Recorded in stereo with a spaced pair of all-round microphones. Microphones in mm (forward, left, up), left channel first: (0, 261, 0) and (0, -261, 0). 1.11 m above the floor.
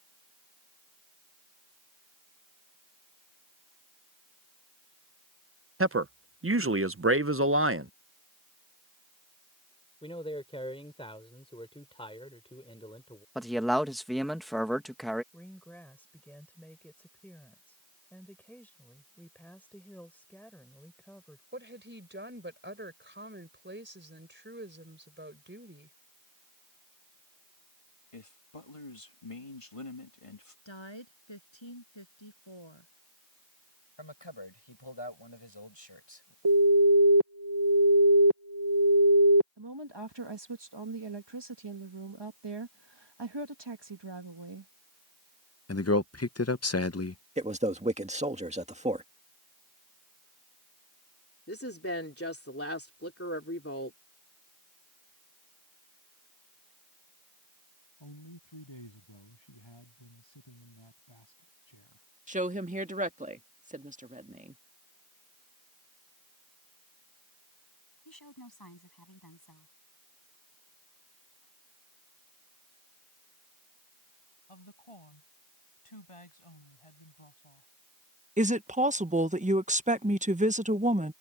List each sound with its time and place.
5.8 s a man speaking: 25° right (ahead or behind)
10.0 s a man speaking: 10° left (ahead or behind)
13.3 s a man speaking: centre (ahead or behind)
15.3 s a woman speaking: 5° left (ahead or behind)
21.5 s a woman speaking: 20° right (ahead or behind)
28.1 s a man speaking: 80° left
30.6 s a woman speaking: 55° left (ahead or behind)
34.0 s a man speaking: 55° left (ahead or behind)
36.5 s an alarm: 50° right (ahead or behind)
39.6 s a woman speaking: 50° right (ahead or behind)
45.7 s a man speaking: 30° left (ahead or behind)
47.4 s a man speaking: 15° right (ahead or behind)
51.5 s a woman speaking: 25° left (ahead or behind)
58.0 s a man speaking: 55° left (ahead or behind)
62.3 s a woman speaking: 15° right (ahead or behind)
68.0 s a woman speaking: 40° left (ahead or behind)
74.5 s a woman speaking: 80° left
78.4 s a woman speaking: 15° right (ahead or behind)